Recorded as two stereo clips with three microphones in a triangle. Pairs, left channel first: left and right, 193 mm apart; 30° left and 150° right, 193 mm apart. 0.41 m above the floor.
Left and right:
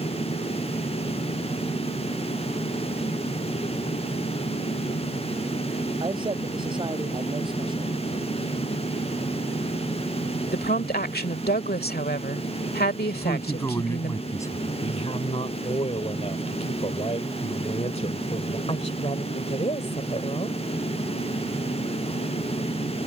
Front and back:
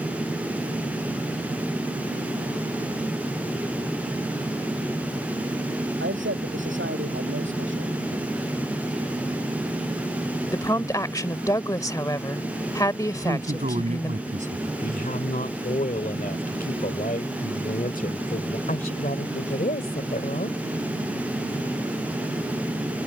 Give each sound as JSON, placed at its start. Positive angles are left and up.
{"t": 6.0, "sound": "a man speaking", "azimuth_deg": -155}
{"t": 10.5, "sound": "a woman speaking", "azimuth_deg": 95}
{"t": 13.2, "sound": "a man speaking", "azimuth_deg": 165}
{"t": 14.8, "sound": "a man speaking", "azimuth_deg": 45}
{"t": 18.7, "sound": "a woman speaking", "azimuth_deg": 45}